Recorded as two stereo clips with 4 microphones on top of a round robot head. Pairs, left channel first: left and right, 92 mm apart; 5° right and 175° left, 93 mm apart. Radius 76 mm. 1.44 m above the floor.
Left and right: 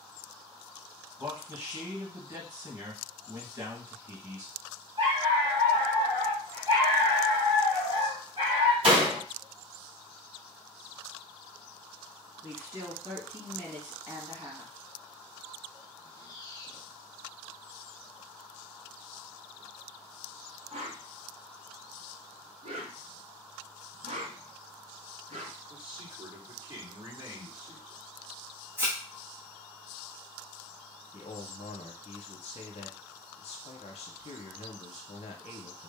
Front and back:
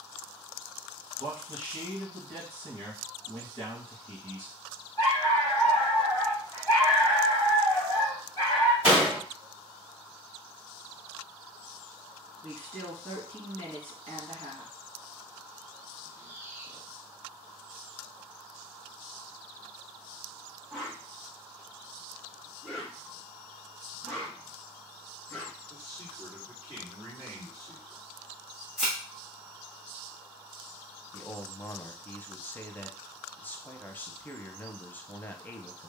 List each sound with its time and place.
1.2 s a man speaking: 140° right, 2.0 m
5.0 s a dog barking: 65° right, 1.0 m
8.8 s a door slam: 105° right, 2.5 m
12.4 s a woman speaking: 140° right, 1.9 m
16.1 s a squeak: 115° left, 0.5 m
20.7 s a whoosh: 95° right, 0.8 m
25.7 s a man speaking: 115° right, 2 m
28.8 s a thud: 100° right, 0.8 m
31.1 s a man speaking: 65° left, 0.7 m